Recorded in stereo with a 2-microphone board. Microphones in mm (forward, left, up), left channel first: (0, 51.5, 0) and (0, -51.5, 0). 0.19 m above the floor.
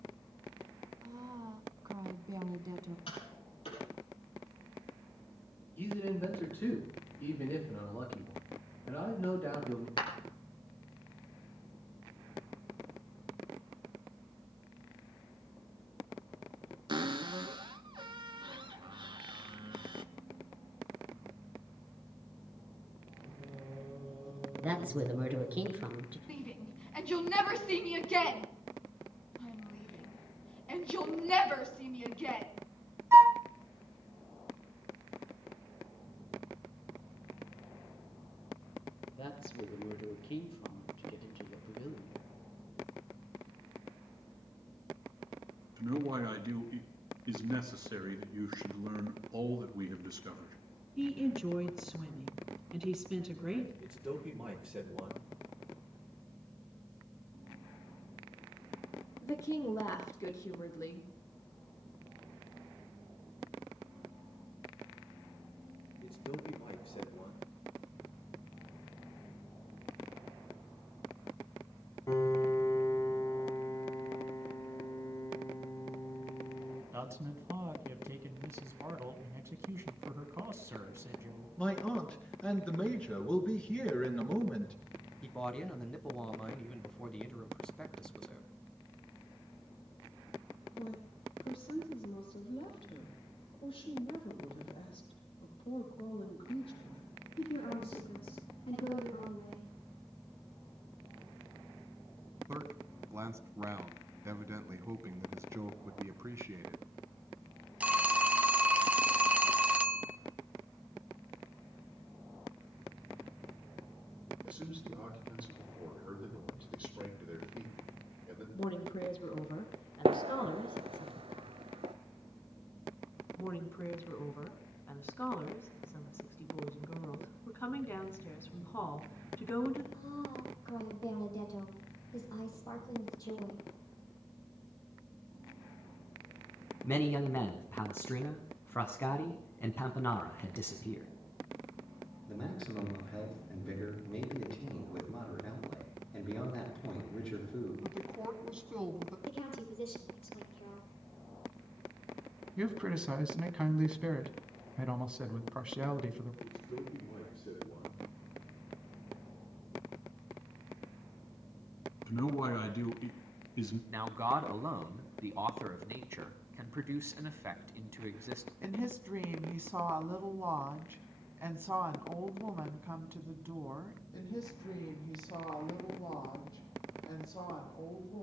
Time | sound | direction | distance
1.0 | a woman speaking | 35° right (ahead or behind) | 1.4 m
3.1 | tapping | 70° left (ahead or behind) | 5.5 m
5.8 | a man speaking | 20° left (ahead or behind) | 6 m
10.0 | a clap | 50° left (ahead or behind) | 2.5 m
16.9 | a cupboard door | 50° right (ahead or behind) | 0.7 m
23.2 | singing | 5° right (ahead or behind) | 8.5 m
24.6 | a woman speaking | 15° right (ahead or behind) | 2.5 m
26.3 | a shout | 10° left (ahead or behind) | 2 m
33.1 | a flute | 25° right (ahead or behind) | 0.6 m
39.1 | a woman speaking | 60° left (ahead or behind) | 3 m
45.8 | a man speaking | 40° right (ahead or behind) | 2 m
51.0 | a woman speaking | centre (ahead or behind) | 4 m
53.8 | a man speaking | 10° right (ahead or behind) | 4.5 m
59.2 | a woman speaking | 30° left (ahead or behind) | 2.5 m
66.0 | a man speaking | 65° left (ahead or behind) | 3 m
72.1 | a piano | 35° left (ahead or behind) | 1.1 m
76.9 | a man speaking | 25° right (ahead or behind) | 1.8 m
81.6 | a man speaking | 10° left (ahead or behind) | 2.5 m
85.2 | a man speaking | 5° left (ahead or behind) | 1.2 m
90.8 | a woman speaking | 65° left (ahead or behind) | 6 m
97.4 | a woman speaking | 70° left (ahead or behind) | 8 m
102.5 | a man speaking | 30° right (ahead or behind) | 1.3 m
107.8 | a phone ringing | 15° right (ahead or behind) | 0.6 m
114.4 | a man speaking | 15° right (ahead or behind) | 7 m
118.5 | a woman speaking | 55° left (ahead or behind) | 2.5 m
120.0 | a gunshot | 70° right (ahead or behind) | 0.6 m
123.4 | a woman speaking | 25° left (ahead or behind) | 1.9 m
129.9 | a woman speaking | 35° left (ahead or behind) | 5.5 m
136.8 | a man speaking | 25° left (ahead or behind) | 1.3 m
142.3 | a man speaking | 10° left (ahead or behind) | 7 m
147.8 | a woman speaking | 10° right (ahead or behind) | 1.6 m
149.3 | a woman speaking | 75° left (ahead or behind) | 5.5 m
152.6 | a man speaking | 10° right (ahead or behind) | 1.2 m
156.4 | a man speaking | 70° left (ahead or behind) | 6 m
162.1 | a man speaking | 35° left (ahead or behind) | 1.6 m
163.9 | a man speaking | 25° right (ahead or behind) | 1.1 m
168.6 | a woman speaking | 20° right (ahead or behind) | 1.3 m
174.1 | a woman speaking | 40° left (ahead or behind) | 6 m